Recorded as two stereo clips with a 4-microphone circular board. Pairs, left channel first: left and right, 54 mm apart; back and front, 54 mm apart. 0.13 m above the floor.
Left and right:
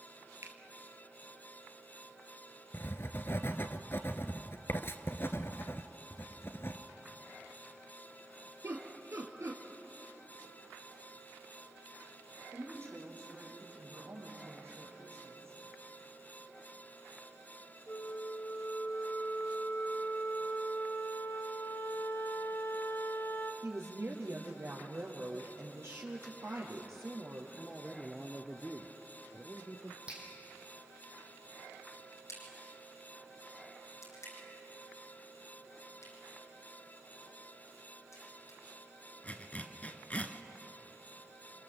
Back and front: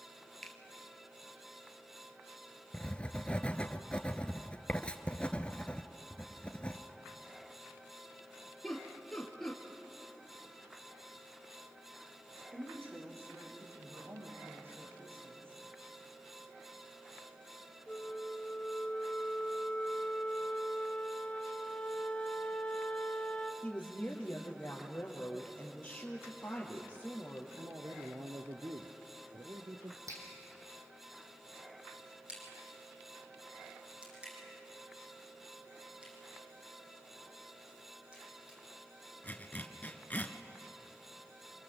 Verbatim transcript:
He was near the Underground Railroad and was sure to find it sooner or later. Already long overdue. What will he do?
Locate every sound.
0.4 s a finger snap: 105° right, 2.5 m
2.7 s writing: 115° left, 1.1 m
8.6 s laughter: 100° right, 2.5 m
12.5 s a woman speaking: 50° right, 8 m
17.9 s a flute: 120° left, 1.2 m
23.6 s a woman speaking: 125° right, 3.5 m
27.6 s a man speaking: 15° right, 1.7 m
30.1 s a finger snap: 20° right, 4 m
32.3 s a crack: 65° left, 6 m
39.2 s a zipper: 140° left, 1.4 m